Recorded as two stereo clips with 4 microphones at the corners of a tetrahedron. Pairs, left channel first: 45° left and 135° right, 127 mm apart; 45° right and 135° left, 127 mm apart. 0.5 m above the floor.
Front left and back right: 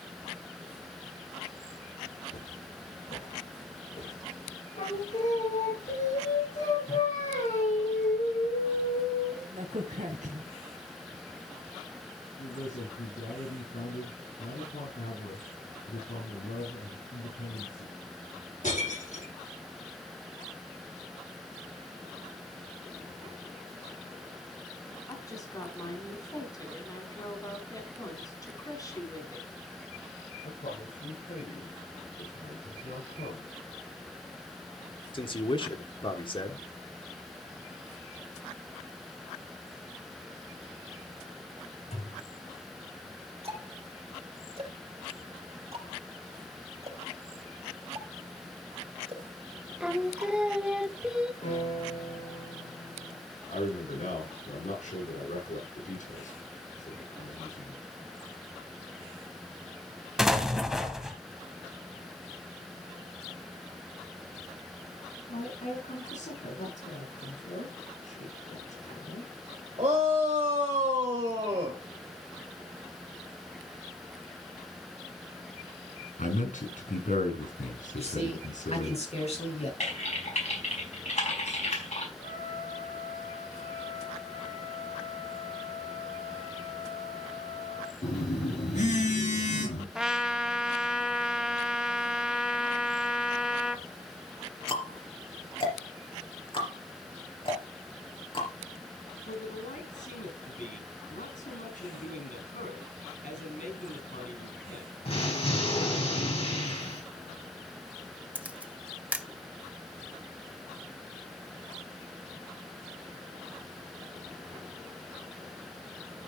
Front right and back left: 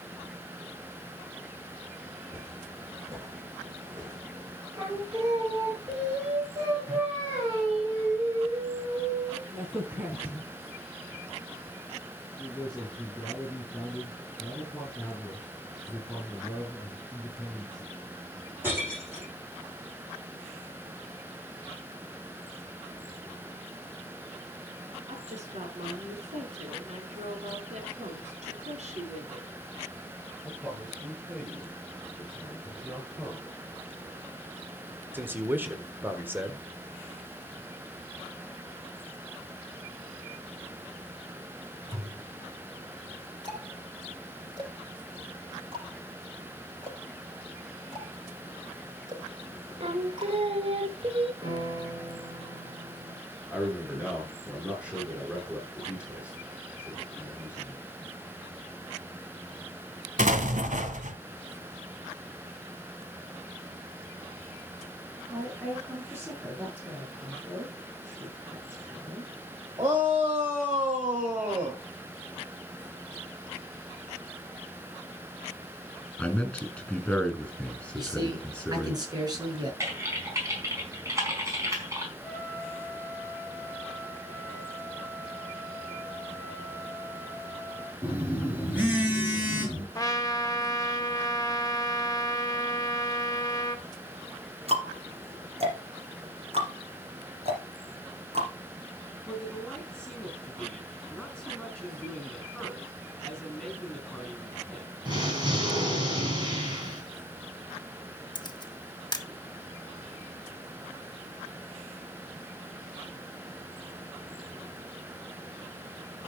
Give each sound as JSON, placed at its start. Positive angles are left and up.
{"t": 2.3, "sound": "footsteps", "azimuth_deg": 65, "distance_m": 7.0}
{"t": 4.8, "sound": "singing", "azimuth_deg": 70, "distance_m": 6.5}
{"t": 9.5, "sound": "a crack", "azimuth_deg": -150, "distance_m": 2.0}
{"t": 12.4, "sound": "a man speaking", "azimuth_deg": 35, "distance_m": 4.5}
{"t": 18.6, "sound": "breaking glass", "azimuth_deg": 60, "distance_m": 9.0}
{"t": 25.1, "sound": "a woman speaking", "azimuth_deg": 105, "distance_m": 4.5}
{"t": 30.4, "sound": "a man speaking", "azimuth_deg": 55, "distance_m": 8.5}
{"t": 35.1, "sound": "a man speaking", "azimuth_deg": 70, "distance_m": 1.7}
{"t": 41.9, "sound": "a thud", "azimuth_deg": 75, "distance_m": 8.5}
{"t": 43.4, "sound": "ticking", "azimuth_deg": -175, "distance_m": 4.5}
{"t": 49.8, "sound": "singing", "azimuth_deg": 145, "distance_m": 0.9}
{"t": 51.4, "sound": "a piano", "azimuth_deg": 75, "distance_m": 5.5}
{"t": 53.5, "sound": "a man speaking", "azimuth_deg": 55, "distance_m": 7.0}
{"t": 60.2, "sound": "an explosion", "azimuth_deg": 140, "distance_m": 1.6}
{"t": 65.3, "sound": "a woman speaking", "azimuth_deg": 60, "distance_m": 7.0}
{"t": 69.8, "sound": "a shout", "azimuth_deg": -165, "distance_m": 3.0}
{"t": 76.2, "sound": "a man speaking", "azimuth_deg": 40, "distance_m": 5.0}
{"t": 78.0, "sound": "a man speaking", "azimuth_deg": 75, "distance_m": 5.0}
{"t": 79.8, "sound": "typing on a keyboard", "azimuth_deg": 70, "distance_m": 5.0}
{"t": 82.2, "sound": "a trumpet", "azimuth_deg": 40, "distance_m": 4.5}
{"t": 88.0, "sound": "a phone buzzing", "azimuth_deg": 60, "distance_m": 5.5}
{"t": 90.0, "sound": "a trumpet", "azimuth_deg": -55, "distance_m": 1.1}
{"t": 94.7, "sound": "ticking", "azimuth_deg": 95, "distance_m": 4.0}
{"t": 99.3, "sound": "a man speaking", "azimuth_deg": 40, "distance_m": 5.5}
{"t": 105.0, "sound": "an explosion", "azimuth_deg": 85, "distance_m": 4.5}
{"t": 108.3, "sound": "a camera shutter", "azimuth_deg": -65, "distance_m": 0.8}